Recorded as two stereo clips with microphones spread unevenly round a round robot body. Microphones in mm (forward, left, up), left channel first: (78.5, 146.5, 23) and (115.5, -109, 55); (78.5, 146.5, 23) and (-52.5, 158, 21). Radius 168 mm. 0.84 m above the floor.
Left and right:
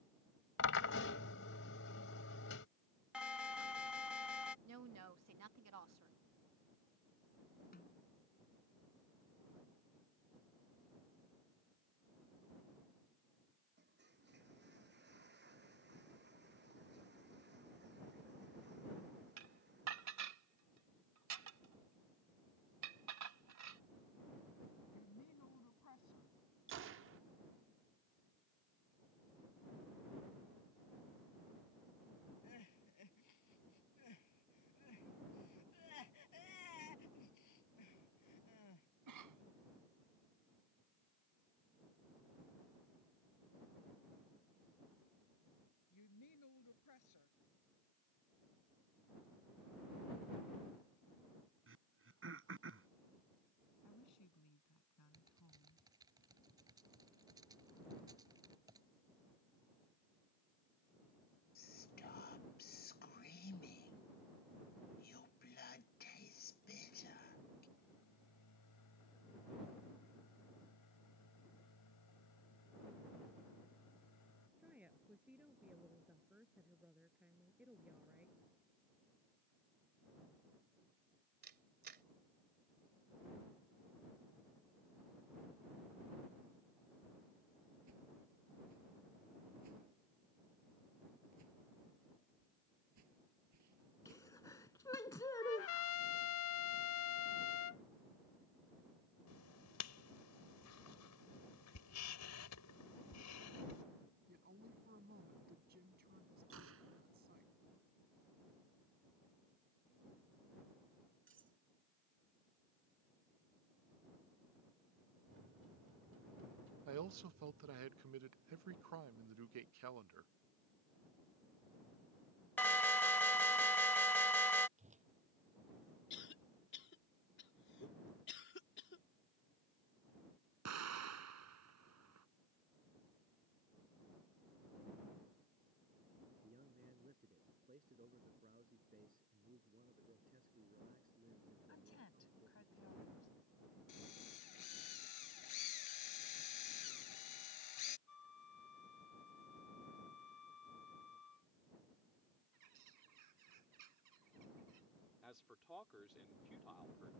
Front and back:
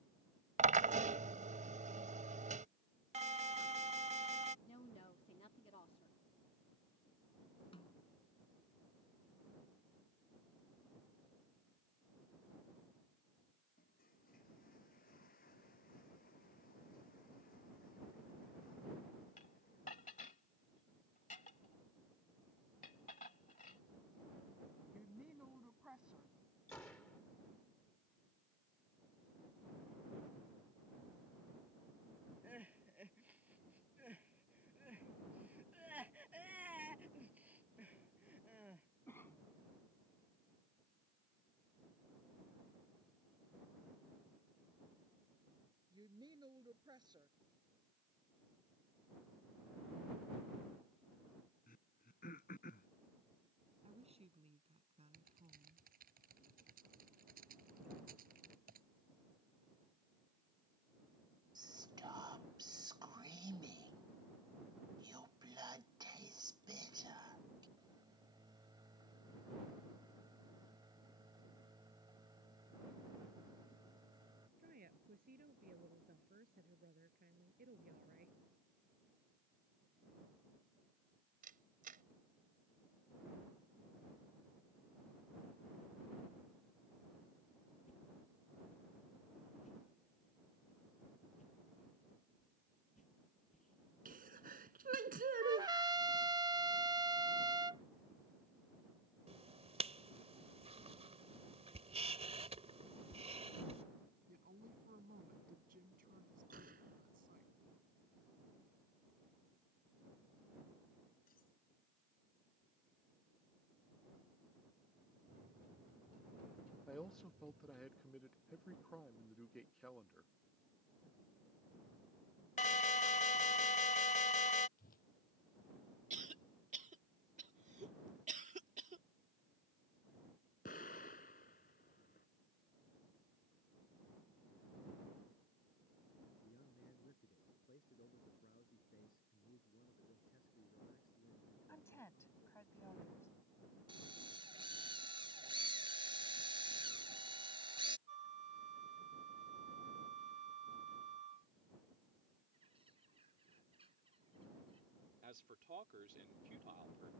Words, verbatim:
No, no, say nothing at all, sir. You need no to press, sir. You need no to press, sir. I wish you'd leave that gun at home. Stop screaming. Your blood tastes bitter. Dry up, Pussy. Don't be a little dumper, said her brother kindly. It'll be all right. Yet only for a moment did Jim turn his back on that sight. I also felt that I had committed every crime in the Newgate calendar. The young man lifted it, placed it over the drowsy face, and moved one of the grotesquely relaxed limbs. I'm tent, cried the other. As for talkers in futile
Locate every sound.
0.6 s a drill: 155° left
3.1 s an alarm: 175° right
4.7 s a woman speaking: 65° right
7.7 s a snare drum: 40° left
13.8 s a toilet flushing: 35° right
19.4 s dishes clattering: 65° right
24.9 s a woman speaking: 90° left
26.7 s a gunshot: 80° right
32.4 s crying: 95° left
39.1 s a cough: 90° right
45.9 s a woman speaking: 120° left
51.7 s throat clearing: 45° right
53.8 s a woman speaking: 135° left
55.1 s typing on a keyboard: 160° right
61.5 s whispering: 130° left
67.8 s a microwave: 115° left
74.6 s a woman speaking: 170° right
81.4 s a camera shutter: 145° right
87.9 s a whoosh: 75° right
94.0 s a sneeze: straight behind
95.4 s a trumpet: 115° left
99.3 s writing: 135° left
104.3 s a woman speaking: 145° right
106.5 s a gunshot: 135° right
111.3 s cutlery clinking: 45° right
115.3 s a microwave: 140° right
116.8 s a man speaking: 90° right
122.6 s an alarm: 15° left
124.8 s a whoosh: 20° right
126.1 s a cough: 150° left
130.7 s an explosion: 65° right
136.4 s a man speaking: 25° right
141.7 s a woman speaking: 65° left
143.9 s a drill: 120° left
148.1 s a flute: 155° left
152.5 s a bird: 110° right
155.2 s a man speaking: 175° right